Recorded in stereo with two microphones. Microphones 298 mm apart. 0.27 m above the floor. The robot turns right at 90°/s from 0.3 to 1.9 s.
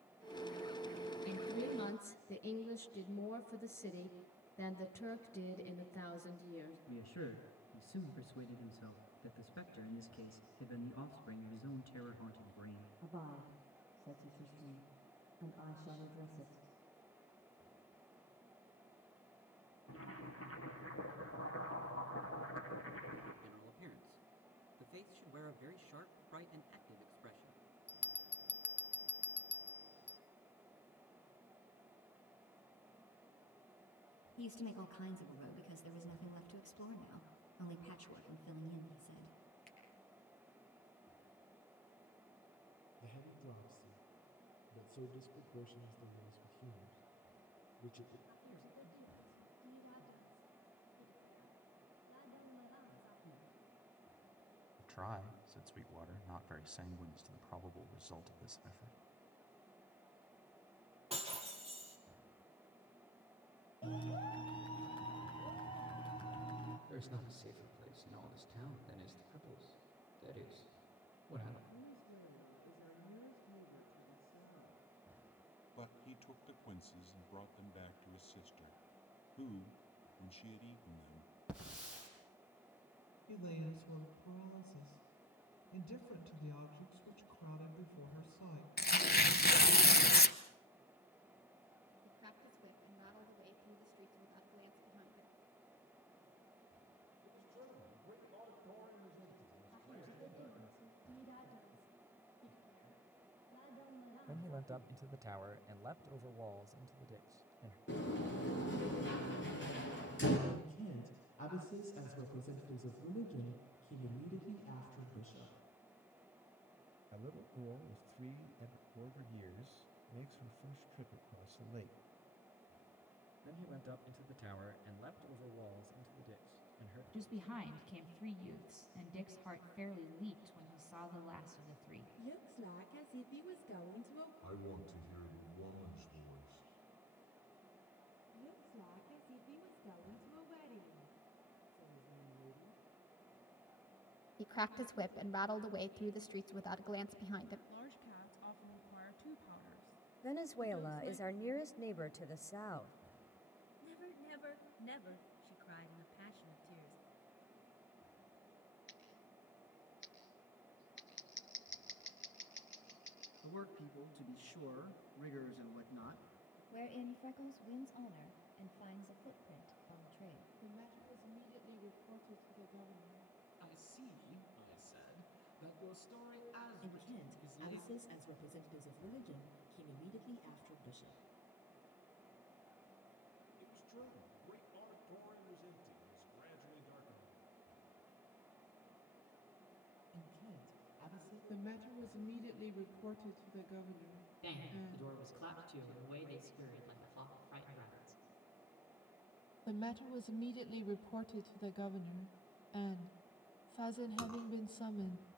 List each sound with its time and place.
1.2 s a woman speaking: 110° left, 4.5 m; by 6.8 s 170° left, 4.5 m
6.9 s a man speaking: 70° left (ahead or behind), 3.5 m
13.0 s a woman speaking: 10° right (ahead or behind), 7 m
19.9 s boiling: 50° left (ahead or behind), 5.5 m
23.4 s a man speaking: 55° right (ahead or behind), 1.9 m
27.9 s a bell: 60° left (ahead or behind), 0.7 m
34.4 s a woman speaking: 55° left (ahead or behind), 7 m
39.7 s a finger snap: centre (ahead or behind), 8 m
43.0 s a man speaking: 30° left (ahead or behind), 8 m
48.3 s a woman speaking: 50° left (ahead or behind), 8.5 m
54.8 s a man speaking: 5° right (ahead or behind), 1.8 m
61.1 s breaking glass: 20° right (ahead or behind), 4 m
63.8 s a clap: 20° left (ahead or behind), 4.5 m
66.9 s a man speaking: 20° right (ahead or behind), 10 m
71.7 s a woman speaking: 65° left (ahead or behind), 5 m
75.8 s a man speaking: 20° left (ahead or behind), 1.5 m
81.5 s a hiss: 5° right (ahead or behind), 8 m
83.3 s a woman speaking: 80° left, 5 m
88.8 s tearing paper: 35° left (ahead or behind), 0.9 m
92.0 s a woman speaking: 15° right (ahead or behind), 5 m
97.2 s a man speaking: 20° right (ahead or behind), 9.5 m
99.7 s a woman speaking: 20° left (ahead or behind), 9 m
104.3 s a man speaking: 10° right (ahead or behind), 1.1 m
107.9 s a sliding door: 40° left (ahead or behind), 6.5 m
110.5 s a woman speaking: 25° left (ahead or behind), 8.5 m
117.1 s a man speaking: 20° right (ahead or behind), 1.1 m
123.4 s a man speaking: 45° right (ahead or behind), 3 m
127.1 s a woman speaking: centre (ahead or behind), 2.5 m
132.2 s a woman speaking: 40° left (ahead or behind), 5 m
134.4 s a man speaking: 70° left (ahead or behind), 10 m
138.3 s a woman speaking: centre (ahead or behind), 3.5 m
144.4 s a woman speaking: 15° left (ahead or behind), 1.4 m
147.7 s a woman speaking: 45° left (ahead or behind), 1.7 m
150.2 s a woman speaking: 10° left (ahead or behind), 0.9 m
153.8 s a woman speaking: 40° left (ahead or behind), 1.8 m
158.9 s scissors: 40° left (ahead or behind), 3.5 m
163.4 s a man speaking: 55° left (ahead or behind), 2 m
166.7 s a woman speaking: 25° left (ahead or behind), 1.8 m
170.6 s a woman speaking: 10° right (ahead or behind), 8 m
173.6 s a man speaking: 55° left (ahead or behind), 4.5 m
176.8 s a woman speaking: 25° left (ahead or behind), 5 m
183.6 s a man speaking: 30° left (ahead or behind), 6 m
190.1 s a woman speaking: 30° right (ahead or behind), 7 m
191.5 s a woman speaking: 10° left (ahead or behind), 5.5 m
194.4 s a man speaking: 65° left (ahead or behind), 9 m
199.7 s a woman speaking: 15° left (ahead or behind), 1.3 m
204.2 s tapping: 70° left (ahead or behind), 3.5 m